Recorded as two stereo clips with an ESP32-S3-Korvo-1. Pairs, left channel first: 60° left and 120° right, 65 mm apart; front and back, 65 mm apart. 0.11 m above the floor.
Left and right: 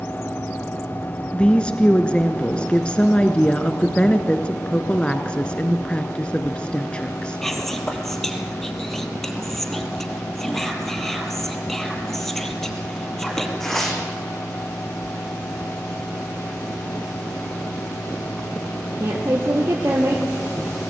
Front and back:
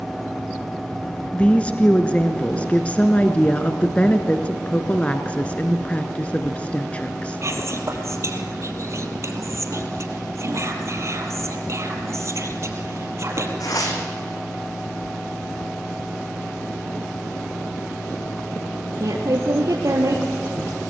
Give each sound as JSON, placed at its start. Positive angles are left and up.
{"t": 1.3, "sound": "a woman speaking", "azimuth_deg": 20, "distance_m": 1.1}
{"t": 7.4, "sound": "whispering", "azimuth_deg": 145, "distance_m": 3.0}
{"t": 13.6, "sound": "tearing paper", "azimuth_deg": -25, "distance_m": 4.0}
{"t": 18.9, "sound": "a woman speaking", "azimuth_deg": -165, "distance_m": 2.5}